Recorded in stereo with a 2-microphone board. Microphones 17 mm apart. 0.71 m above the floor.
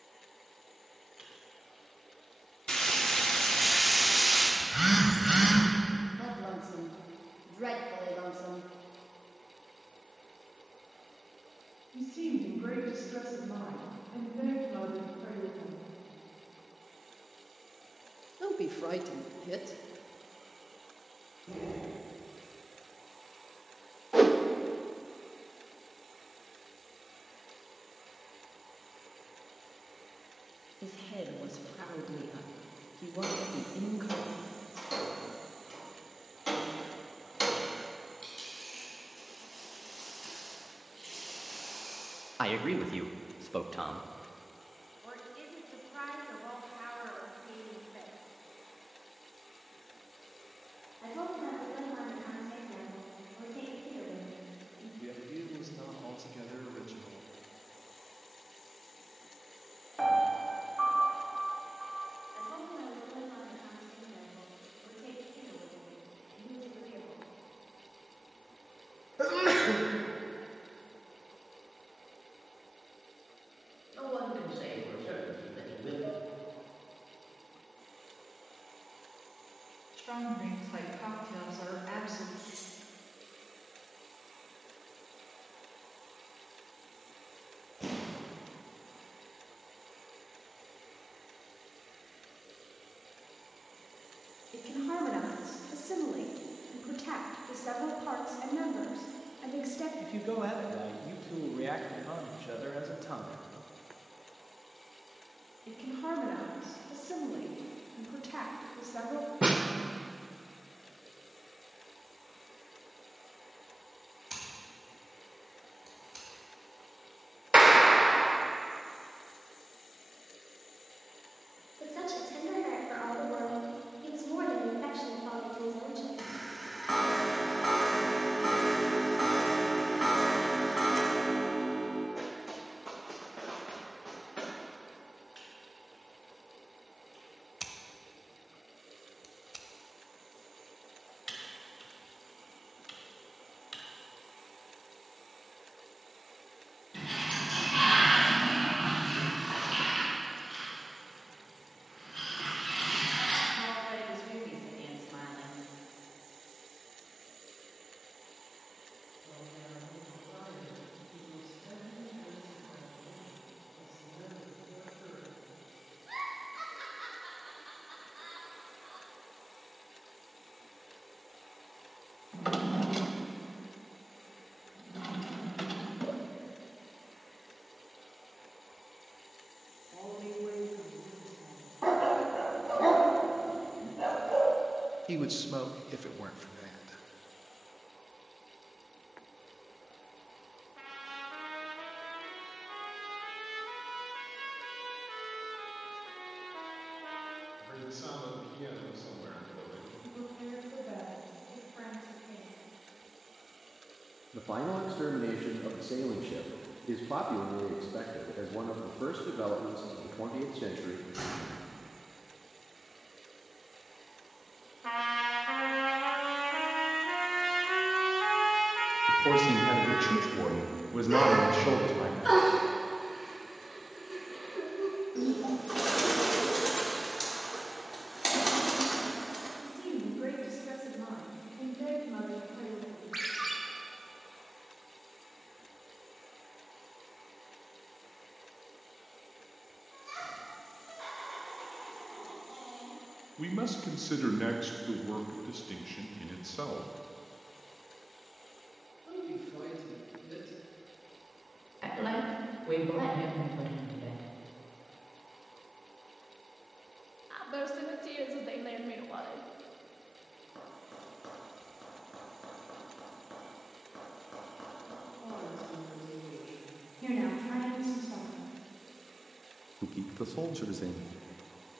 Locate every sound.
1.2 s typing on a keyboard: 40° right (ahead or behind), 1.9 m
2.7 s frying: 50° left (ahead or behind), 1.4 m
4.6 s a phone buzzing: 65° right (ahead or behind), 1.2 m
6.2 s a woman speaking: 20° right (ahead or behind), 0.8 m
11.9 s a woman speaking: 40° left (ahead or behind), 4.5 m
18.4 s a woman speaking: 5° left (ahead or behind), 0.7 m
21.5 s breathing: 25° left (ahead or behind), 1.9 m
24.1 s a whoosh: 20° right (ahead or behind), 0.6 m
30.8 s a woman speaking: 20° left (ahead or behind), 1.1 m
33.2 s a rattle: 35° left (ahead or behind), 1.2 m
38.2 s a dropped coin: 50° left (ahead or behind), 2.5 m
42.4 s a man speaking: 35° left (ahead or behind), 0.6 m
45.0 s a woman speaking: 35° left (ahead or behind), 1.6 m
51.0 s a woman speaking: 60° left (ahead or behind), 1.9 m
55.0 s a man speaking: 5° left (ahead or behind), 1.1 m
60.0 s a piano: 10° right (ahead or behind), 2 m
62.3 s a woman speaking: 70° left (ahead or behind), 3.5 m
69.2 s a sneeze: 45° right (ahead or behind), 1.2 m
73.9 s a man speaking: 65° left (ahead or behind), 3 m
76.0 s dishes clattering: 60° right (ahead or behind), 1.6 m
80.0 s a woman speaking: 25° right (ahead or behind), 2 m
82.4 s keys jangling: 40° left (ahead or behind), 4.5 m
87.8 s an explosion: 25° left (ahead or behind), 2.5 m
94.5 s a woman speaking: 30° right (ahead or behind), 1.5 m
100.0 s a man speaking: 30° right (ahead or behind), 1.0 m
105.7 s a woman speaking: 60° left (ahead or behind), 1.7 m
109.4 s a snare drum: 80° right, 0.8 m
114.3 s scissors: 45° right (ahead or behind), 2.5 m
117.5 s a clap: 75° right (ahead or behind), 1.5 m
121.8 s a woman speaking: 35° left (ahead or behind), 2.5 m
126.2 s a chime: 65° left (ahead or behind), 1.6 m
132.2 s footsteps: 25° left (ahead or behind), 2.5 m; by 134.5 s 75° left (ahead or behind), 4.5 m
135.3 s typing on a keyboard: 50° left (ahead or behind), 3 m
137.6 s scissors: 15° right (ahead or behind), 0.9 m
141.3 s typing on a keyboard: 15° left (ahead or behind), 1.4 m
146.9 s a sliding door: 70° left (ahead or behind), 3.5 m
153.6 s a woman speaking: 20° left (ahead or behind), 2.5 m
159.2 s a woman speaking: 10° left (ahead or behind), 4.5 m
166.1 s a giggle: 35° right (ahead or behind), 3.5 m
172.3 s a drawer: 5° left (ahead or behind), 0.7 m
176.0 s a pop: 75° right (ahead or behind), 2.5 m
179.9 s a woman speaking: 55° left (ahead or behind), 2 m
181.8 s a dog barking: 40° right (ahead or behind), 1.4 m
185.1 s a man speaking: 35° right (ahead or behind), 0.6 m
190.8 s a trumpet: 45° right (ahead or behind), 1.2 m
197.6 s a man speaking: 20° left (ahead or behind), 3 m
200.0 s a woman speaking: 80° left, 2.5 m
204.3 s a man speaking: 35° right (ahead or behind), 0.7 m
211.1 s a door slam: 35° left (ahead or behind), 3 m
214.8 s a trumpet: 15° right (ahead or behind), 1.2 m
219.1 s a man speaking: 25° right (ahead or behind), 1.1 m
221.1 s a gasp: 55° left (ahead or behind), 2 m
225.2 s a bird: 60° left (ahead or behind), 1.7 m
229.6 s a woman speaking: 65° left (ahead or behind), 3 m
233.1 s a ringtone: 25° right (ahead or behind), 1.3 m
239.9 s laughter: centre (ahead or behind), 4.5 m
243.4 s a man speaking: 5° right (ahead or behind), 0.7 m
249.1 s a woman speaking: 30° right (ahead or behind), 4 m
251.8 s a woman speaking: centre (ahead or behind), 2.5 m
257.3 s a woman speaking: 20° left (ahead or behind), 1.0 m
260.6 s tapping: 5° left (ahead or behind), 3 m
264.9 s a woman speaking: 40° left (ahead or behind), 2 m
267.0 s a woman speaking: 65° left (ahead or behind), 4 m
269.8 s a man speaking: 25° right (ahead or behind), 0.5 m